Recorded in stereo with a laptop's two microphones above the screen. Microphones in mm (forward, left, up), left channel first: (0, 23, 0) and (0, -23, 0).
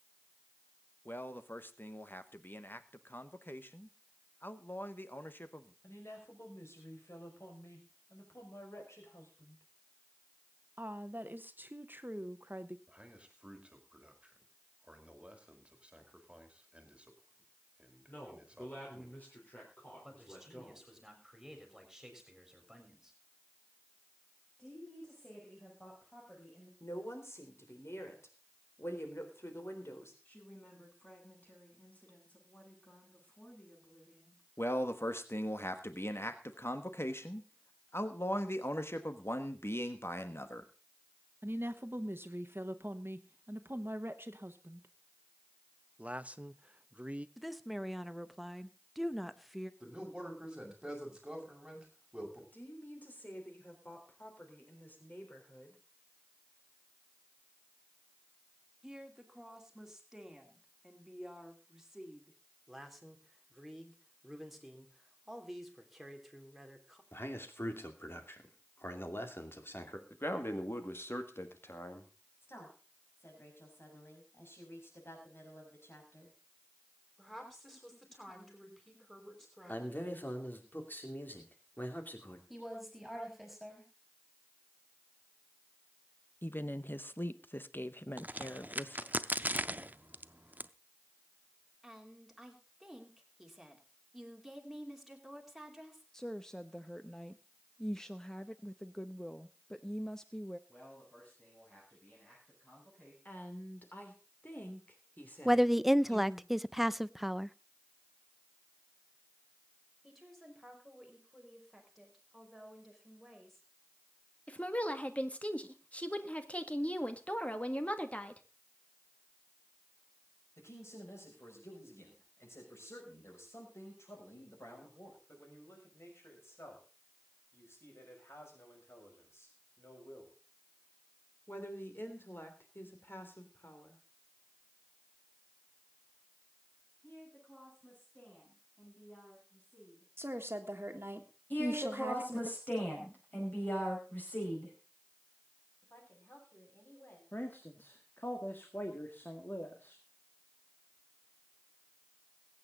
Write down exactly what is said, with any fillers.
Well, the first thing will have to be an act of convocation, outlawing the ownership of... An ineffable misery fell upon me, and upon my wretched husband. Ah, that is too true, cried the... The highest fruits of production are in the lessons of sacrifice and discipline. And no, in its the lad whom Mister Trek caught but was let go. But this genius was not creative like Shakespeare's or Bunyan's. Do you mean to say that you have bought property in the... No one seemed to be near it. William looked through the windows. She remembered fragmentary incidents of what had gone before the oblivion. Well, the first thing will have to be an act of convocation, outlawing the ownership of one being by another. An ineffable misery fell upon me and upon my wretched husband. Lassen, Greek... To this Mariana replied, do not fear. The new workers and peasants' government will... Do you mean to say that you have bought property in this neighborhood? Here the cross must stand and be our received. Lassen, Grieg, Rubinstein, all these were carried through rather... The highest fruits of production are in the lessons of Sankar... The ground in the wood was searched at the time. Stop, said Rachel suddenly, as she reached about the middle of the chapter. Perhaps this was the time to repeat Herbert's threat. I'm very fond of books and music. My harpsichord. He was the artificer. Even in his sleep, this gave him an air of listening. And I think, he said, you gave me Mister Thorpe's address? Sir, said the hurt knight, ye shall have it with a good will, but ye must beware. Well, the first thing will have to be an act of convocation. And I think, he said... Whether the intellect is a passive power. Peters and Parker were equally affected, although in different ways. If Marilla had been stingy, she wouldn't have taken you and Dora when your mother died. The king sent a message for his gillies again, and said for certain there was something troubling the brown dwarf. But when you look at nature itself, you see that it has no intelligence, no will. Whether the intellect is a passive power. Here the cross must stand and be our received. Sir, said the hurt knight, here the cross must stand and be our received. If I can help you in any way. For instance, call this waiter Saint Louis.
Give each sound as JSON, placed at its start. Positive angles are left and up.
{"t": 1.1, "sound": "a man speaking", "side_deg": 50, "distance_m": 1.1}
{"t": 5.8, "sound": "a woman speaking", "side_deg": 85, "distance_m": 5.5}
{"t": 10.8, "sound": "a woman speaking", "side_deg": -45, "distance_m": 1.0}
{"t": 12.9, "sound": "a man speaking", "side_deg": -25, "distance_m": 2.5}
{"t": 18.1, "sound": "a man speaking", "side_deg": 45, "distance_m": 4.0}
{"t": 20.0, "sound": "a man speaking", "side_deg": -10, "distance_m": 4.0}
{"t": 24.6, "sound": "a woman speaking", "side_deg": 20, "distance_m": 6.5}
{"t": 26.8, "sound": "a woman speaking", "side_deg": 75, "distance_m": 4.0}
{"t": 30.2, "sound": "a woman speaking", "side_deg": 35, "distance_m": 8.5}
{"t": 34.6, "sound": "a man speaking", "side_deg": 65, "distance_m": 1.2}
{"t": 41.4, "sound": "a woman speaking", "side_deg": -55, "distance_m": 1.1}
{"t": 46.0, "sound": "a man speaking", "side_deg": -30, "distance_m": 0.9}
{"t": 47.4, "sound": "a woman speaking", "side_deg": 0, "distance_m": 0.8}
{"t": 49.8, "sound": "a man speaking", "side_deg": -10, "distance_m": 7.0}
{"t": 52.5, "sound": "a woman speaking", "side_deg": 40, "distance_m": 4.0}
{"t": 58.8, "sound": "a woman speaking", "side_deg": -10, "distance_m": 2.5}
{"t": 62.7, "sound": "a man speaking", "side_deg": 0, "distance_m": 3.5}
{"t": 67.1, "sound": "a man speaking", "side_deg": 60, "distance_m": 2.5}
{"t": 70.1, "sound": "a man speaking", "side_deg": 65, "distance_m": 2.0}
{"t": 72.4, "sound": "a woman speaking", "side_deg": 60, "distance_m": 5.5}
{"t": 77.2, "sound": "a woman speaking", "side_deg": 5, "distance_m": 5.5}
{"t": 79.7, "sound": "a man speaking", "side_deg": 45, "distance_m": 2.5}
{"t": 82.5, "sound": "a woman speaking", "side_deg": -5, "distance_m": 6.0}
{"t": 86.4, "sound": "a woman speaking", "side_deg": 50, "distance_m": 0.9}
{"t": 88.2, "sound": "a crack", "side_deg": -40, "distance_m": 0.6}
{"t": 91.8, "sound": "a woman speaking", "side_deg": -5, "distance_m": 2.5}
{"t": 96.1, "sound": "a woman speaking", "side_deg": 15, "distance_m": 0.8}
{"t": 100.7, "sound": "a man speaking", "side_deg": 15, "distance_m": 8.5}
{"t": 103.2, "sound": "a woman speaking", "side_deg": 40, "distance_m": 2.5}
{"t": 105.5, "sound": "a woman speaking", "side_deg": -5, "distance_m": 0.5}
{"t": 110.0, "sound": "a woman speaking", "side_deg": 0, "distance_m": 5.5}
{"t": 114.5, "sound": "a woman speaking", "side_deg": 30, "distance_m": 1.9}
{"t": 120.6, "sound": "a man speaking", "side_deg": 80, "distance_m": 6.5}
{"t": 125.3, "sound": "a man speaking", "side_deg": 70, "distance_m": 6.5}
{"t": 131.5, "sound": "a woman speaking", "side_deg": 50, "distance_m": 2.5}
{"t": 137.0, "sound": "a woman speaking", "side_deg": 25, "distance_m": 7.5}
{"t": 140.2, "sound": "a woman speaking", "side_deg": -60, "distance_m": 1.6}
{"t": 141.5, "sound": "a woman speaking", "side_deg": 45, "distance_m": 5.5}
{"t": 145.8, "sound": "a woman speaking", "side_deg": 55, "distance_m": 7.0}
{"t": 147.3, "sound": "a man speaking", "side_deg": 50, "distance_m": 1.8}